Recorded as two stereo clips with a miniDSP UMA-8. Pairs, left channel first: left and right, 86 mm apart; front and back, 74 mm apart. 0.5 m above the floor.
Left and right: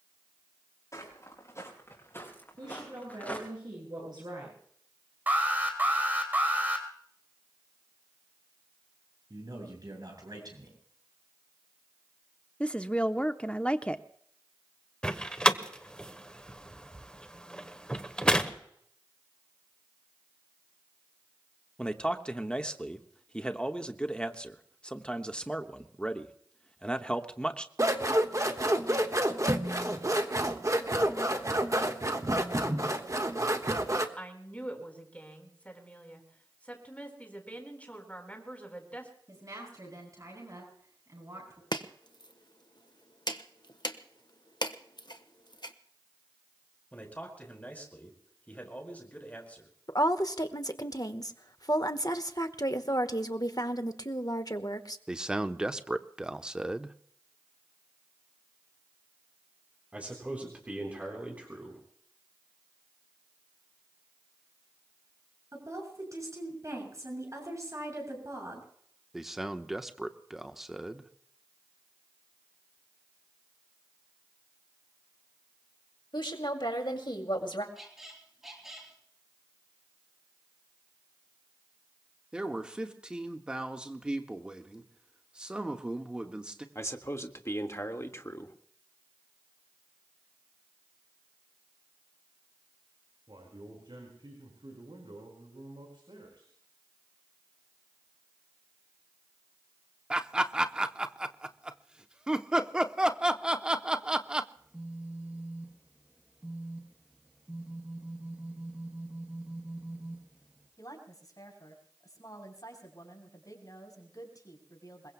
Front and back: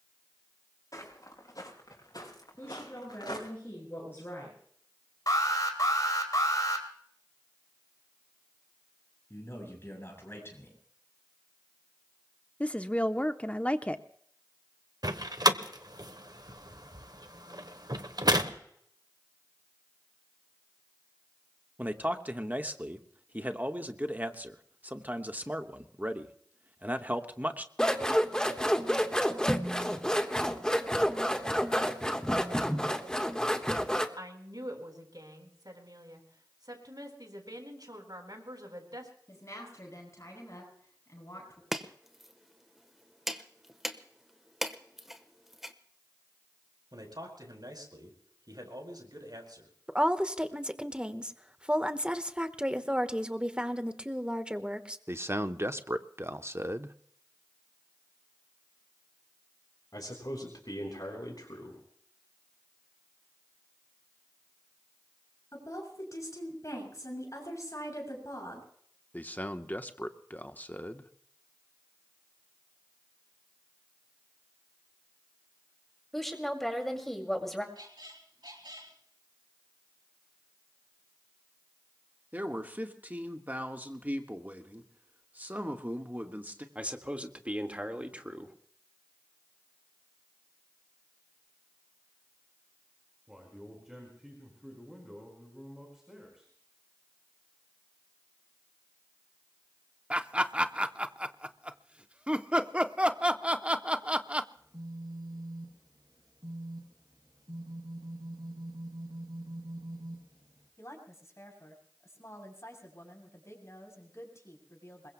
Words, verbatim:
Who should know better than he what was right? You know you dare not write to me. This is real work, and I like it. When they talked to him nicely, he had always a good answer, sometimes a smart one, ready, and that helped much. I knew it was a gang, said Amelia. Septimus, these abandoned children are members of a des- His master then tied him up and walked... When they talked to him nicely, he had always a good answer. For all the statements it contains, full unsatisfactory authorities will be found in the two larger works. They sound desperate, Dal said. I suppose it to be entirely true. Above the distant banks on the other side of the bog. They sound desperate, Dal said. Who should know better than he what was right? There were fifteen thousand people waiting, some of whom who had been st- I suppose it to be entirely true. Why, the old gem peeping through the window of the room upstairs. He liked Missus Fairford, a small, incisive woman with a big nose and good teeth revealed by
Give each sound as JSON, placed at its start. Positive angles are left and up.
{"t": 0.9, "sound": "footsteps", "azimuth_deg": 40, "distance_m": 5.5}
{"t": 2.6, "sound": "a woman speaking", "azimuth_deg": -60, "distance_m": 9.5}
{"t": 5.3, "sound": "an alarm", "azimuth_deg": -25, "distance_m": 3.0}
{"t": 9.3, "sound": "a man speaking", "azimuth_deg": -55, "distance_m": 7.5}
{"t": 12.6, "sound": "a woman speaking", "azimuth_deg": 35, "distance_m": 0.7}
{"t": 15.0, "sound": "a door slam", "azimuth_deg": 170, "distance_m": 1.0}
{"t": 21.8, "sound": "a man speaking", "azimuth_deg": 155, "distance_m": 1.1}
{"t": 27.8, "sound": "scissors", "azimuth_deg": -75, "distance_m": 1.2}
{"t": 34.2, "sound": "a woman speaking", "azimuth_deg": 160, "distance_m": 4.0}
{"t": 39.3, "sound": "a woman speaking", "azimuth_deg": -45, "distance_m": 10.0}
{"t": 41.7, "sound": "chopping", "azimuth_deg": 95, "distance_m": 1.1}
{"t": 46.9, "sound": "a man speaking", "azimuth_deg": 160, "distance_m": 5.5}
{"t": 49.9, "sound": "a woman speaking", "azimuth_deg": 110, "distance_m": 1.2}
{"t": 55.1, "sound": "a man speaking", "azimuth_deg": -165, "distance_m": 0.8}
{"t": 59.9, "sound": "a man speaking", "azimuth_deg": -20, "distance_m": 4.0}
{"t": 65.5, "sound": "a woman speaking", "azimuth_deg": -40, "distance_m": 6.5}
{"t": 69.1, "sound": "a man speaking", "azimuth_deg": -10, "distance_m": 0.9}
{"t": 76.1, "sound": "a woman speaking", "azimuth_deg": 85, "distance_m": 2.5}
{"t": 77.8, "sound": "a squeak", "azimuth_deg": -175, "distance_m": 4.0}
{"t": 82.3, "sound": "a man speaking", "azimuth_deg": -155, "distance_m": 1.2}
{"t": 86.8, "sound": "a man speaking", "azimuth_deg": 120, "distance_m": 1.4}
{"t": 93.3, "sound": "a man speaking", "azimuth_deg": -95, "distance_m": 4.5}
{"t": 100.1, "sound": "laughter", "azimuth_deg": -145, "distance_m": 0.7}
{"t": 104.6, "sound": "a phone buzzing", "azimuth_deg": -170, "distance_m": 9.0}
{"t": 110.8, "sound": "a woman speaking", "azimuth_deg": 50, "distance_m": 5.5}